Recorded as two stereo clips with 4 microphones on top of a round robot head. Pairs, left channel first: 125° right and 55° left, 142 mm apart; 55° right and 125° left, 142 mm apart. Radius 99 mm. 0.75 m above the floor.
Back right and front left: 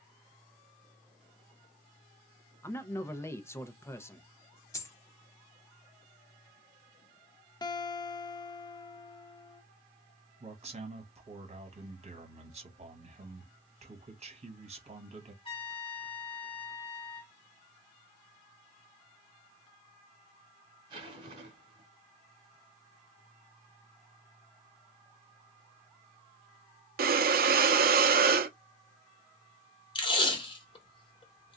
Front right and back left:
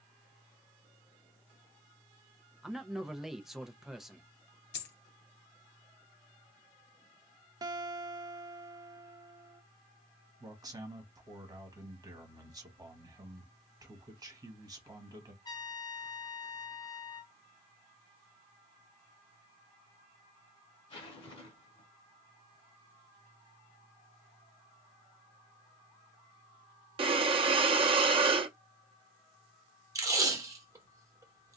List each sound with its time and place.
2.6 s a man speaking: 150° right, 0.6 m
4.7 s a dropped coin: 55° right, 0.8 m
7.6 s a guitar: straight behind, 0.6 m
10.4 s a man speaking: 70° left, 1.5 m
15.4 s a trumpet: 100° right, 1.1 m
20.9 s a zipper: straight ahead, 1.0 m
27.0 s breathing: 70° left, 0.7 m
29.9 s tape being pulled: 175° right, 1.2 m